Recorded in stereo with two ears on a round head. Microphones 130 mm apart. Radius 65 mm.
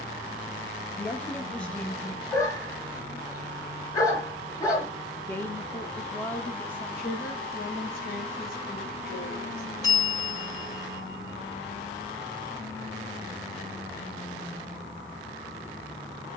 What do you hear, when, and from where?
1.0 s a woman speaking: 10° left (ahead or behind), 3.5 m
2.3 s a dog barking: 20° left (ahead or behind), 3 m
5.2 s a woman speaking: 15° left (ahead or behind), 0.9 m
7.0 s a woman speaking: 65° left (ahead or behind), 3 m
9.8 s a bell: 25° left (ahead or behind), 2.5 m